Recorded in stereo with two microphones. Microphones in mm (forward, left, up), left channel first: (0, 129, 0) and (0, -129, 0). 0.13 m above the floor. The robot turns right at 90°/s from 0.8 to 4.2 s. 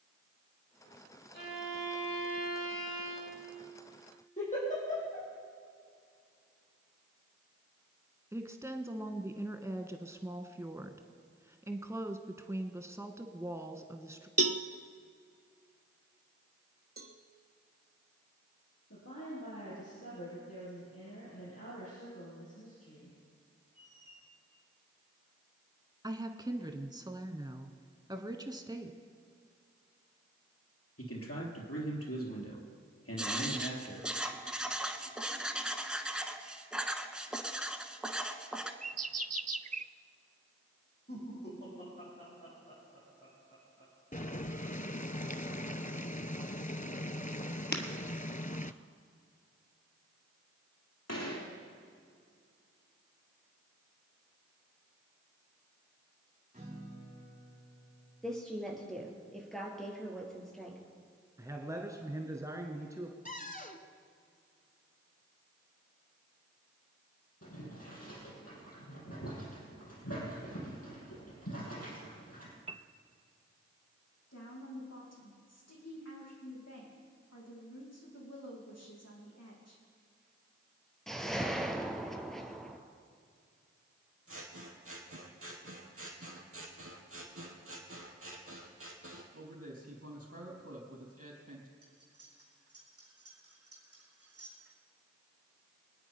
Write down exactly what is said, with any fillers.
It extends along the inner edge of a small fjord, enclosed between basaltic walls of the stream. The fine Maya discovered that there was an inner and an outer circle in this mystery. I have kindred in Salerno, of rich estate. He contrived to bring him to his window, and the manufacturer, This she meant to do, if God gave her wits and strength. I have letters from him desiring me to. Down on the bottom, sticking out from the bank, are the roots of the willow bushes on the edge. Over this, he flung a scarlet cloak with its edge pinned.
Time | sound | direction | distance
1.3 | a violin | 140° left | 6 m
4.4 | a giggle | 30° left (ahead or behind) | 5 m
8.3 | a woman speaking | 10° right (ahead or behind) | 1.1 m
14.4 | a cowbell | 70° right (ahead or behind) | 0.8 m
17.0 | a cowbell | 55° right (ahead or behind) | 1.4 m
18.9 | a woman speaking | 65° left (ahead or behind) | 5 m
23.8 | a squeak | 60° left (ahead or behind) | 2.5 m
26.0 | a woman speaking | 15° right (ahead or behind) | 1.1 m
31.0 | a man speaking | 60° left (ahead or behind) | 3.5 m
33.2 | writing | 5° right (ahead or behind) | 1.0 m
38.8 | a bird | 30° right (ahead or behind) | 0.5 m
41.1 | laughter | 40° left (ahead or behind) | 7 m
44.1 | boiling | 30° left (ahead or behind) | 0.5 m
47.7 | breaking glass | 40° left (ahead or behind) | 1.5 m
51.1 | a gunshot | 75° left (ahead or behind) | 3.5 m
56.5 | a guitar | 25° right (ahead or behind) | 6.5 m
58.2 | a woman speaking | centre (ahead or behind) | 3 m
61.4 | a man speaking | 10° right (ahead or behind) | 1.3 m
63.2 | a cupboard door | 35° left (ahead or behind) | 0.9 m
67.4 | boiling | 65° left (ahead or behind) | 5 m
72.7 | a piano | 25° right (ahead or behind) | 0.7 m
74.3 | a woman speaking | 75° left (ahead or behind) | 5.5 m
81.1 | a whoosh | centre (ahead or behind) | 1.3 m
84.3 | scissors | 60° right (ahead or behind) | 2.5 m
89.3 | a man speaking | 65° right (ahead or behind) | 4.5 m
91.8 | cutlery clinking | 60° right (ahead or behind) | 4 m